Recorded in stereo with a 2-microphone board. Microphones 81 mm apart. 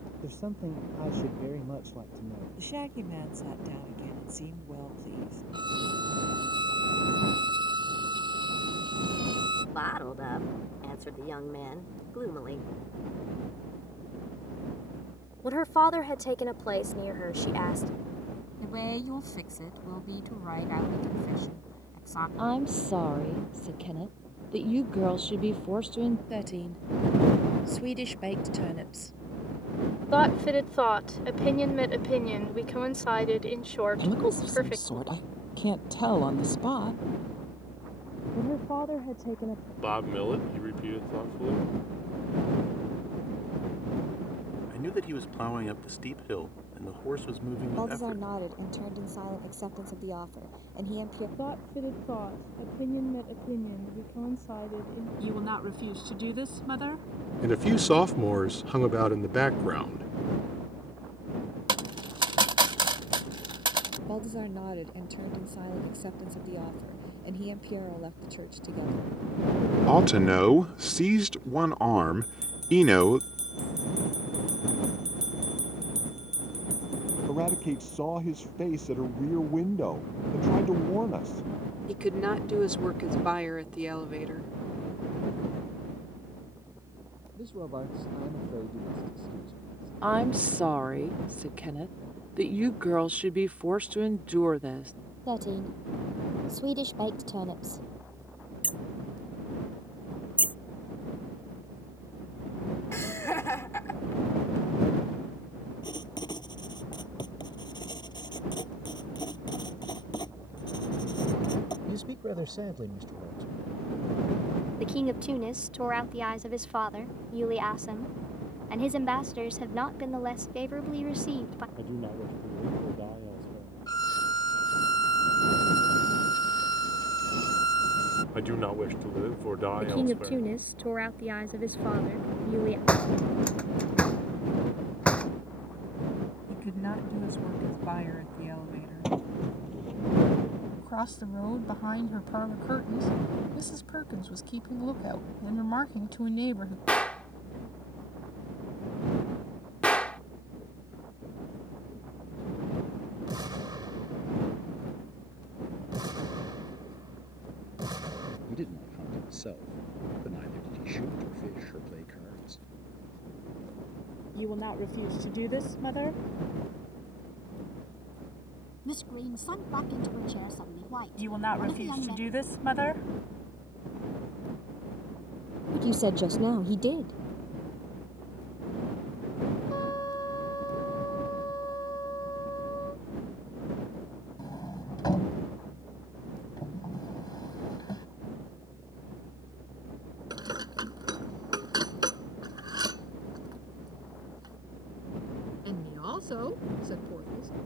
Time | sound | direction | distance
0.2 | a man speaking | 35° right (ahead or behind) | ?
2.6 | a woman speaking | 30° right (ahead or behind) | ?
5.5 | a violin | 70° right (ahead or behind) | ?
9.8 | a woman speaking | 30° left (ahead or behind) | ?
15.4 | a woman speaking | 45° left (ahead or behind) | ?
18.6 | a woman speaking | 45° left (ahead or behind) | ?
22.4 | a woman speaking | 10° right (ahead or behind) | ?
26.3 | a woman speaking | centre (ahead or behind) | ?
30.1 | a woman speaking | 10° left (ahead or behind) | ?
34.0 | a woman speaking | 60° left (ahead or behind) | ?
38.4 | a woman speaking | 45° left (ahead or behind) | ?
39.8 | a man speaking | 15° left (ahead or behind) | ?
44.7 | a man speaking | 25° left (ahead or behind) | ?
47.8 | a woman speaking | 50° right (ahead or behind) | ?
51.4 | a woman speaking | 35° left (ahead or behind) | ?
55.2 | a woman speaking | 70° right (ahead or behind) | ?
57.4 | a man speaking | centre (ahead or behind) | ?
61.7 | a dropped coin | 80° right | ?
64.1 | a woman speaking | 85° right | ?
69.9 | a man speaking | 10° right (ahead or behind) | ?
72.2 | a bell | 5° right (ahead or behind) | ?
77.3 | a man speaking | 5° left (ahead or behind) | ?
81.9 | a woman speaking | 15° right (ahead or behind) | ?
87.4 | a man speaking | 85° right | ?
90.0 | a woman speaking | 20° right (ahead or behind) | ?
95.3 | a woman speaking | 50° right (ahead or behind) | ?
98.6 | hammering | 20° right (ahead or behind) | ?
102.9 | laughter | 35° left (ahead or behind) | ?
105.8 | writing | 65° left (ahead or behind) | ?
111.9 | a man speaking | 60° right (ahead or behind) | ?
114.8 | a woman speaking | 15° right (ahead or behind) | ?
121.8 | a man speaking | 80° right | ?
123.9 | a violin | 55° left (ahead or behind) | ?
128.3 | a man speaking | 25° right (ahead or behind) | ?
129.8 | a woman speaking | 20° right (ahead or behind) | ?
132.9 | a door slam | 15° left (ahead or behind) | ?
136.5 | a woman speaking | 25° left (ahead or behind) | ?
139.0 | a sliding door | 10° right (ahead or behind) | ?
140.7 | a woman speaking | 70° left (ahead or behind) | ?
146.9 | a gunshot | 15° left (ahead or behind) | ?
153.3 | an explosion | 60° right (ahead or behind) | ?
158.5 | a man speaking | 5° right (ahead or behind) | ?
164.3 | a woman speaking | 50° left (ahead or behind) | ?
168.8 | a woman speaking | 75° left (ahead or behind) | ?
171.2 | a woman speaking | 25° left (ahead or behind) | ?
175.7 | a woman speaking | 55° right (ahead or behind) | ?
179.7 | a trumpet | 50° left (ahead or behind) | ?
184.4 | a sliding door | 60° left (ahead or behind) | ?
190.3 | dishes clattering | 60° right (ahead or behind) | ?
195.7 | a woman speaking | 70° right (ahead or behind) | ?